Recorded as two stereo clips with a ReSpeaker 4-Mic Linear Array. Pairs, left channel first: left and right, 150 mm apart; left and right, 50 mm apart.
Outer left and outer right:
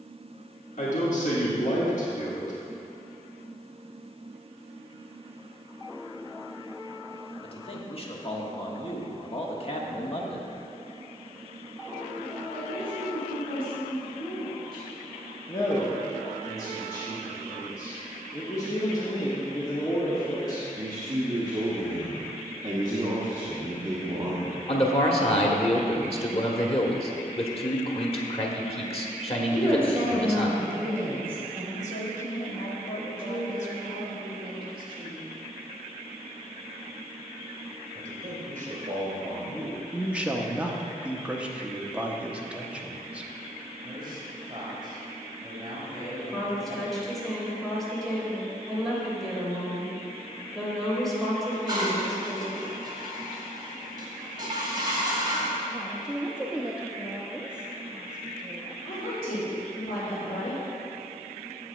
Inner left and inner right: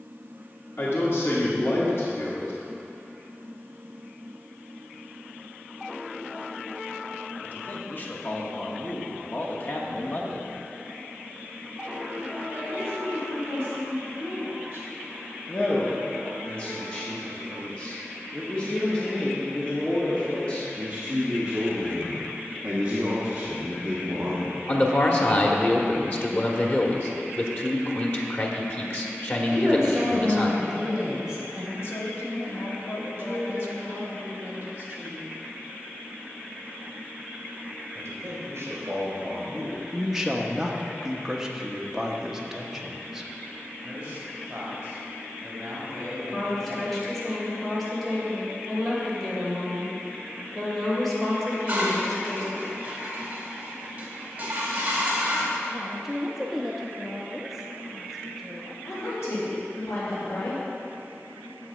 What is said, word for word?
I don't say you'd like to do it. I think we should follow our lead and call the cabin in London. But if we mismanage? No, answered the chief of police. It was given to me with an order first. He's two years older than you, and he's an officer in the Papal Army. On the far side of the open stood one of the hills, with two quaint, craggy peaks shining We went vividly from the sun. sailing in three days, and so the king and I thought doing this probably made us cheap. I think we should follow our lead. You shall not be persecuted by his attentions. Nurse Cox, and now they and Garth stretched his hand across the table and left again a moment, though no responsive answer was forced. Why don't you answer me, little girls? asked Matilda. I want to, replied Button-Bright.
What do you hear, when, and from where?
0.8 s a man speaking: 55° left (ahead or behind), 1.8 m
7.4 s a man speaking: 40° left (ahead or behind), 1.3 m
12.5 s a woman speaking: 35° right (ahead or behind), 3.5 m
15.5 s a man speaking: 25° left (ahead or behind), 1.2 m
20.8 s a man speaking: 30° right (ahead or behind), 1.3 m
24.7 s a man speaking: 40° left (ahead or behind), 1.2 m
29.5 s a woman speaking: 15° right (ahead or behind), 3.5 m
31.7 s a woman speaking: 50° left (ahead or behind), 1.5 m
33.1 s a woman speaking: 35° right (ahead or behind), 3 m
38.0 s a man speaking: 60° right (ahead or behind), 3 m
39.9 s a man speaking: 10° right (ahead or behind), 0.9 m
43.8 s a man speaking: 30° right (ahead or behind), 3.5 m
46.3 s a woman speaking: centre (ahead or behind), 3 m
51.5 s dishes clattering: 30° right (ahead or behind), 2 m
55.7 s a woman speaking: 5° right (ahead or behind), 0.7 m
58.8 s a woman speaking: 70° left (ahead or behind), 2.5 m